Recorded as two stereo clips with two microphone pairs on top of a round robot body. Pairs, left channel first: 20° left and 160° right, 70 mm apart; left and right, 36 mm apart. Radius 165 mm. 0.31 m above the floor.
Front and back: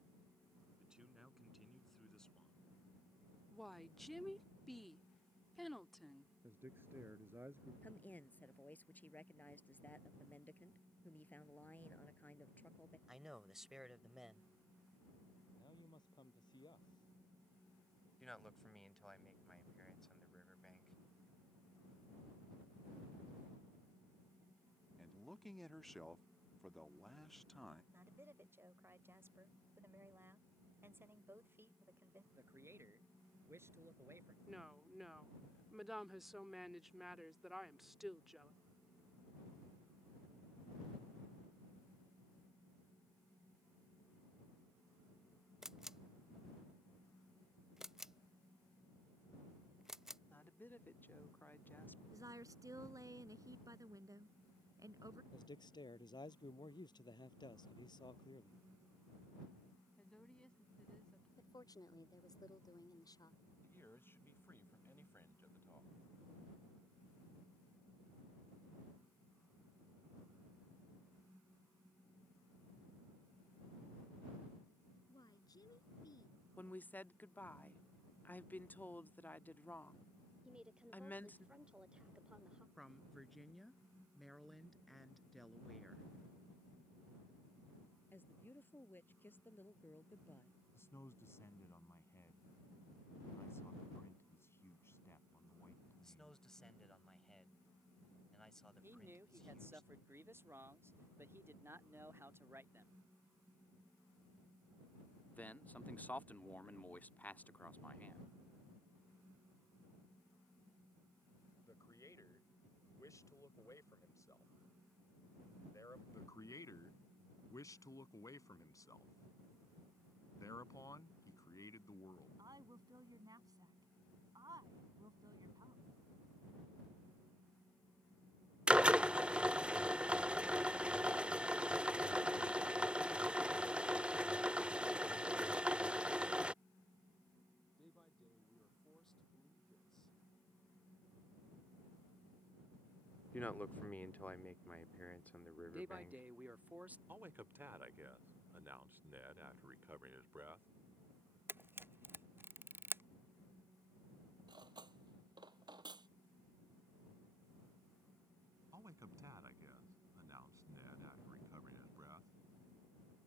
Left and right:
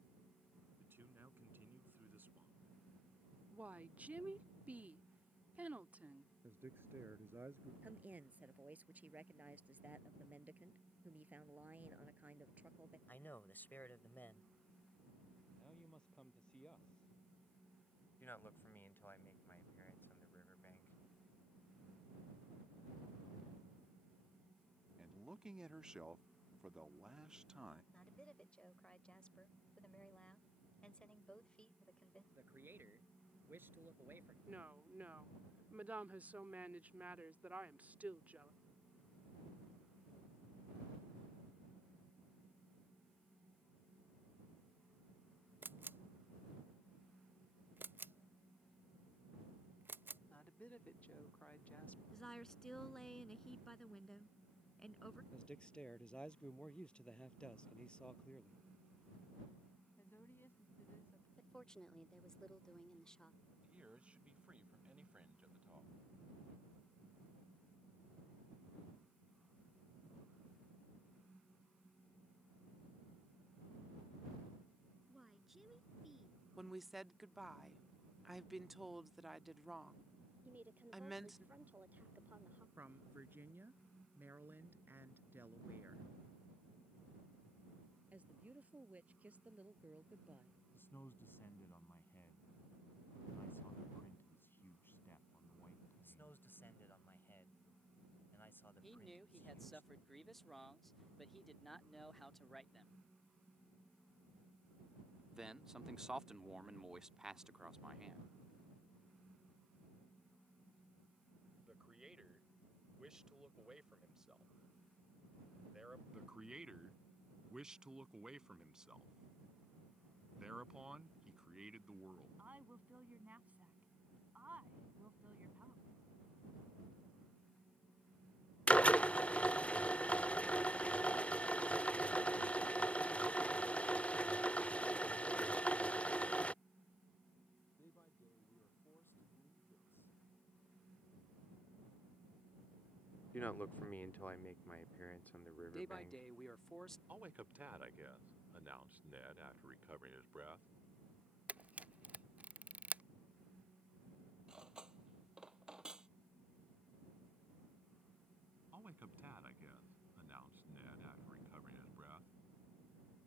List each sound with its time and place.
0.8 s a man speaking: 85° right; by 2.7 s 55° right
3.5 s a woman speaking: 70° right
6.4 s a man speaking: 100° right
7.8 s a woman speaking: 50° right
13.1 s a man speaking: 115° left
15.6 s a man speaking: 25° left
18.2 s a man speaking: 105° left
25.0 s a man speaking: 75° right
27.9 s a woman speaking: 150° left
32.4 s a man speaking: 110° right
34.5 s a woman speaking: 80° right
45.6 s a camera shutter: 80° right
50.3 s a woman speaking: 75° left
52.1 s a woman speaking: 165° left
55.3 s a man speaking: 25° left
60.0 s a woman speaking: 100° left
61.4 s a woman speaking: 20° left
63.6 s a man speaking: 40° right
75.1 s a woman speaking: 10° right
76.6 s a woman speaking: 15° right
80.5 s a woman speaking: 90° right
82.8 s a woman speaking: 70° right
88.1 s a woman speaking: 45° right
90.7 s a man speaking: 75° left
96.0 s a man speaking: 105° left
98.8 s a man speaking: 175° left
105.3 s a man speaking: 35° right
111.7 s a man speaking: 20° right
116.1 s a man speaking: 20° right
122.4 s a woman speaking: 135° right
128.7 s a drill: 130° left
137.8 s a man speaking: 105° left
143.3 s a man speaking: 80° left
145.7 s a man speaking: 160° left
147.1 s a man speaking: 110° right
151.5 s a camera shutter: 120° right
154.5 s cutlery clinking: 160° right
158.7 s a man speaking: 120° right